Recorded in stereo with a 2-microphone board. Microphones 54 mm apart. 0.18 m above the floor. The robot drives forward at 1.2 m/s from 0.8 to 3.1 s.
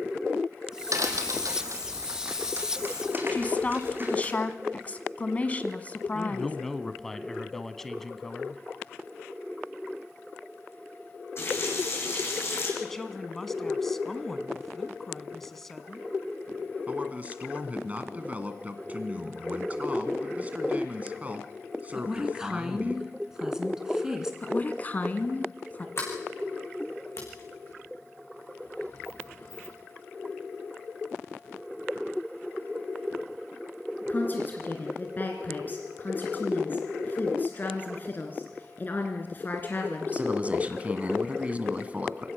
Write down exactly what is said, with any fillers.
She stopped with a sharp exclamation of surprise. No, no, no, replied Arabella, changing color. The children must have someone with them, cried Missus Sedley. However, the storm had not developed up to noon when Tom, with Mister Damon's help, served what a kind, meat. Pleasant face, but what a kind, pleasant... Concerts were given with bagpipes, concertinas, flutes, drums, and fiddles in honor of the far travelers. Civilization came in with a reasonably full equipment.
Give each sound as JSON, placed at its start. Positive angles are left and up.
{"t": 0.9, "sound": "a crack", "side_deg": -80, "distance_m": 2.0}
{"t": 3.3, "sound": "a woman speaking", "side_deg": 30, "distance_m": 1.3}
{"t": 6.1, "sound": "a man speaking", "side_deg": 5, "distance_m": 1.0}
{"t": 11.4, "sound": "a running tap", "side_deg": 50, "distance_m": 6.0}
{"t": 12.8, "sound": "a woman speaking", "side_deg": 5, "distance_m": 1.2}
{"t": 16.9, "sound": "a man speaking", "side_deg": -30, "distance_m": 1.9}
{"t": 21.9, "sound": "a woman speaking", "side_deg": -10, "distance_m": 2.5}
{"t": 24.4, "sound": "a woman speaking", "side_deg": 30, "distance_m": 1.6}
{"t": 26.0, "sound": "a sliding door", "side_deg": 55, "distance_m": 6.5}
{"t": 34.1, "sound": "a woman speaking", "side_deg": 35, "distance_m": 2.5}
{"t": 40.1, "sound": "a man speaking", "side_deg": -25, "distance_m": 1.6}